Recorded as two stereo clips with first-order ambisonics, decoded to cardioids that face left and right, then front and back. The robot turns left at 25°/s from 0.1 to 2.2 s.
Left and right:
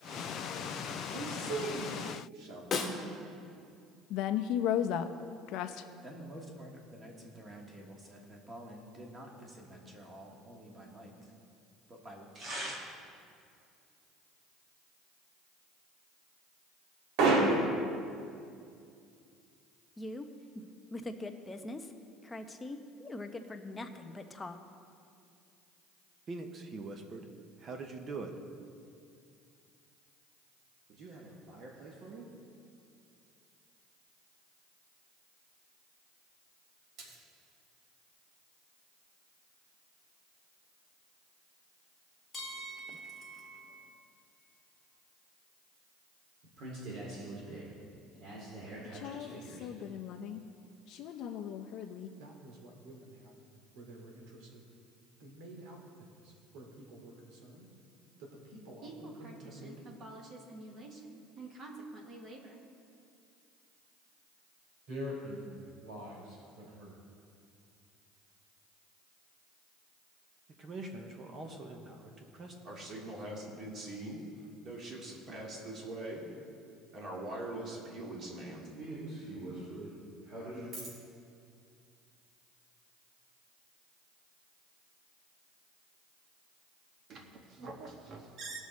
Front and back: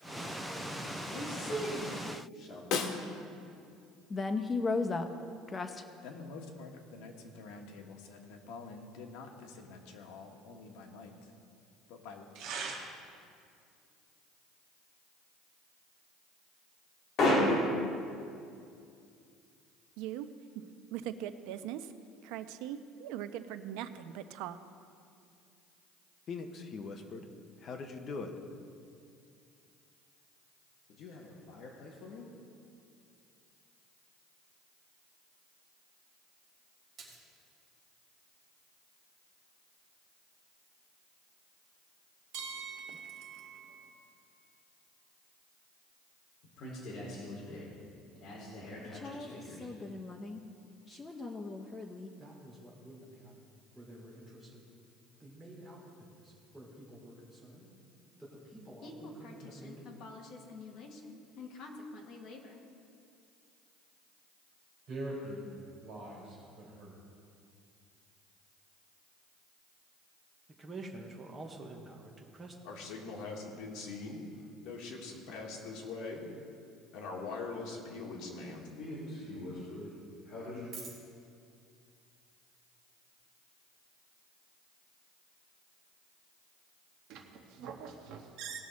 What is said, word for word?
Then he rose up, dressed. Then the most part of the Knights of the Round Table said that Balin did not this adventure all only by might, but by will. You, with a good business? Cried she. You were good for nothing but talk. Phoenix, he whispered, how did you do it? Would you have a fireplace for me? The prince did as he was bid, and as the hair-toucher's fingers... so good and loving. She went on a little hurriedly. That was what women had, where they were interested. They made out things where people were concerned. That the people... Equal partition abolishes emulation, and consequently labor. Therein lies the hurt. The commissioners were also empowered to press... Our signal hasn't been seen. No ships have passed this way. And our wireless appeal is slammed. Phoenix, he whispered. How did you...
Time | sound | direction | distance
1.1 | a man speaking | 30° right | 2 m
2.7 | a snare drum | 25° left | 1.1 m
4.1 | a woman speaking | 70° left | 0.6 m
6.0 | a man speaking | 15° right | 1.4 m
12.3 | tearing paper | 150° right | 1.8 m
17.2 | hammering | 55° right | 1.8 m
20.0 | a woman speaking | 170° left | 0.6 m
26.3 | a man speaking | 40° right | 0.8 m
30.9 | a man speaking | 40° right | 1.2 m
37.0 | a splash | 120° right | 3 m
42.3 | a bell | 160° left | 1.4 m
46.4 | a man speaking | 45° right | 2 m
48.8 | a woman speaking | 75° left | 0.6 m
52.2 | a man speaking | 90° right | 2.5 m
58.8 | a woman speaking | 40° right | 1.5 m
64.9 | a man speaking | 130° right | 4 m
70.5 | a man speaking | 125° right | 0.9 m
72.7 | a man speaking | 35° right | 2 m
78.8 | a man speaking | 50° right | 3.5 m
80.7 | a dropped coin | 135° right | 3.5 m
87.1 | a squeak | 145° right | 0.9 m